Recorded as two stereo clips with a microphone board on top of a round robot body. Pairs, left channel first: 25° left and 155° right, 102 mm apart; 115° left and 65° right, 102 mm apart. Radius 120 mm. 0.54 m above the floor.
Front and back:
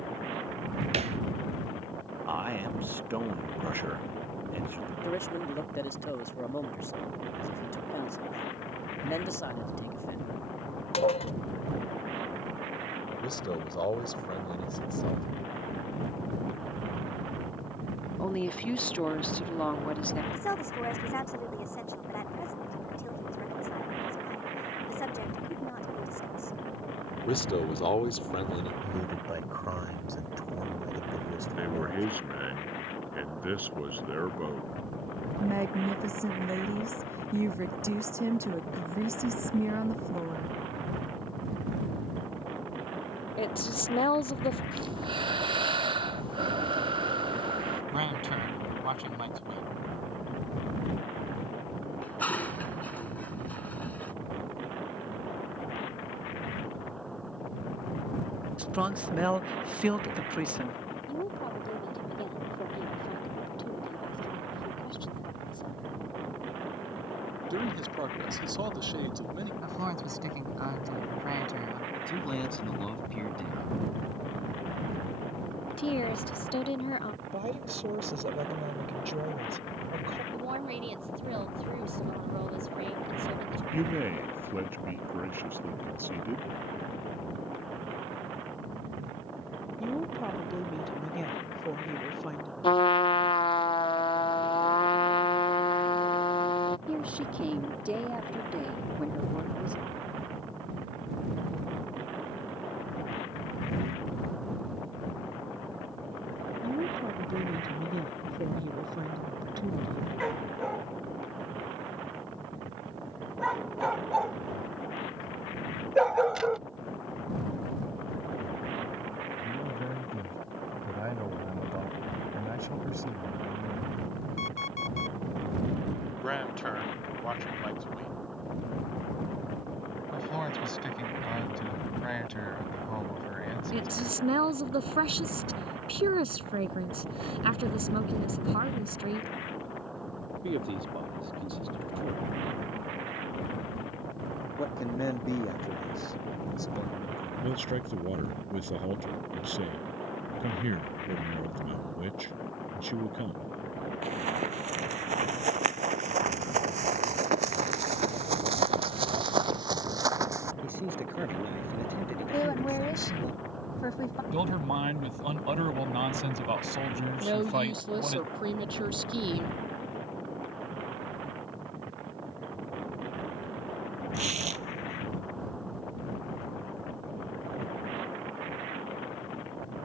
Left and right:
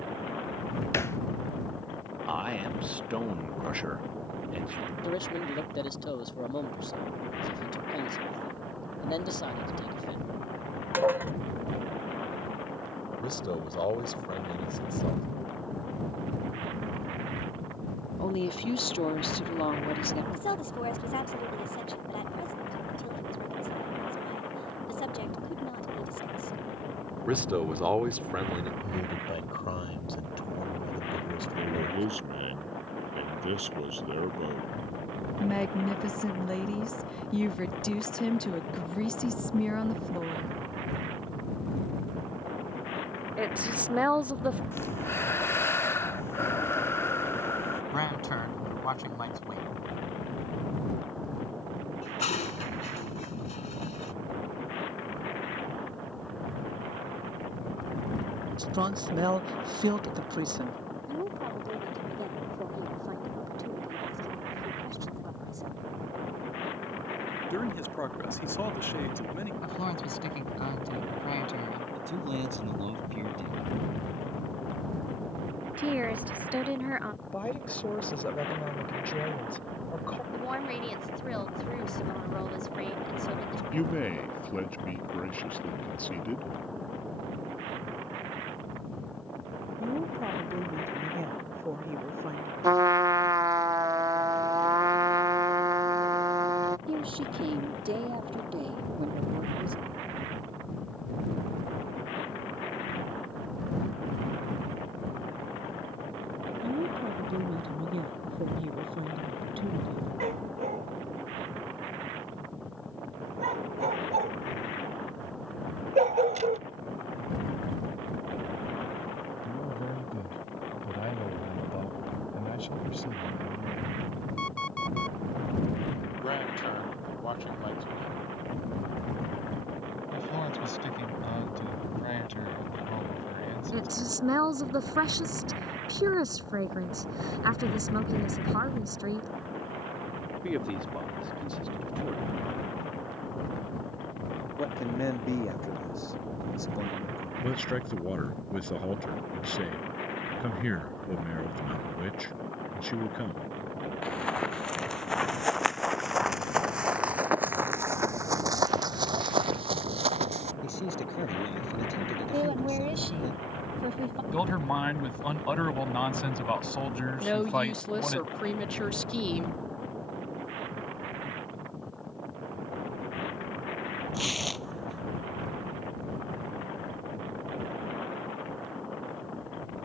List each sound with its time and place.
0.9 s a thud: straight behind
2.3 s a man speaking: 130° right
5.0 s a man speaking: 80° left
10.9 s dishes clattering: 5° left
13.2 s a man speaking: 70° left
18.2 s a woman speaking: 100° left
20.3 s a woman speaking: 85° left
27.2 s a man speaking: 5° left
28.8 s a man speaking: 140° left
31.6 s a man speaking: 85° right
35.4 s a woman speaking: 175° right
43.4 s a woman speaking: 10° left
44.7 s breathing: 175° left
47.9 s a man speaking: 170° left
52.0 s dishes clattering: 100° left
58.6 s a man speaking: 85° right
61.1 s a woman speaking: 15° right
67.5 s a man speaking: 175° left
69.6 s a man speaking: 145° left
72.0 s a man speaking: 60° right
75.8 s a woman speaking: 5° left
77.2 s a woman speaking: 170° right
80.3 s a woman speaking: 165° right
83.7 s a man speaking: 170° left
89.8 s a woman speaking: 65° right
92.6 s a trumpet: 10° right
96.9 s a woman speaking: 80° right
106.6 s a woman speaking: 105° right
110.2 s a dog barking: 75° right
119.4 s a man speaking: 140° left
124.4 s an alarm clock: 35° left
126.2 s a man speaking: 105° left
130.1 s a man speaking: 105° left
133.7 s a woman speaking: 125° right
140.4 s a man speaking: 145° right
144.6 s a man speaking: 65° left
147.4 s a man speaking: 165° right
154.0 s running footsteps: 165° right; by 160.5 s 90° right
160.6 s a man speaking: 130° left
162.3 s a woman speaking: 35° right
164.3 s a man speaking: 170° right
167.2 s a woman speaking: 170° right
174.1 s tearing paper: 160° right